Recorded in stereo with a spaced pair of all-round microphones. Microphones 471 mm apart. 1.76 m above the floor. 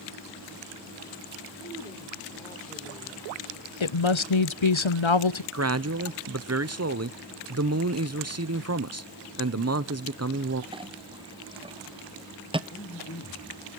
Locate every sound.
1.6 s a woman speaking: 10° left (ahead or behind), 5.5 m
3.8 s a woman speaking: 75° left (ahead or behind), 0.9 m
5.5 s a man speaking: 30° right (ahead or behind), 0.9 m
10.7 s a clink: 10° right (ahead or behind), 0.6 m
12.7 s a man speaking: 30° left (ahead or behind), 3.5 m